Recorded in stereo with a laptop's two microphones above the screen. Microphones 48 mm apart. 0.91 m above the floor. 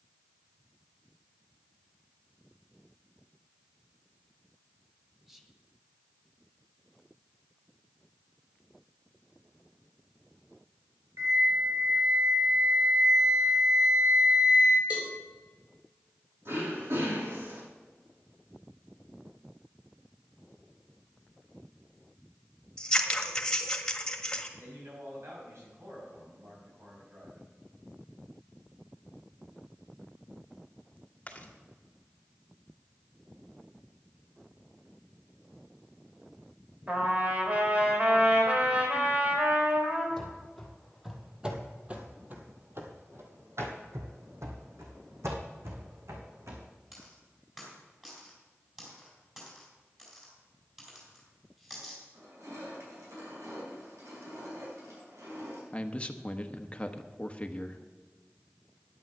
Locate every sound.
5.3 s whispering: 5° right (ahead or behind), 1.1 m
11.2 s a flute: 75° right (ahead or behind), 1.5 m
14.9 s a cowbell: 25° right (ahead or behind), 2.5 m
16.4 s throat clearing: 55° right (ahead or behind), 6 m
22.8 s scissors: 15° left (ahead or behind), 1.7 m
24.6 s a man speaking: 60° right (ahead or behind), 6 m
31.3 s chewing: 25° left (ahead or behind), 2.5 m
36.9 s a trumpet: 30° right (ahead or behind), 4 m
40.2 s running footsteps: 10° left (ahead or behind), 1.8 m; by 46.7 s 70° right (ahead or behind), 3.5 m
46.9 s a dropped coin: 5° right (ahead or behind), 3.5 m
52.1 s crushing: 85° right, 5 m
55.7 s a man speaking: 25° left (ahead or behind), 1.2 m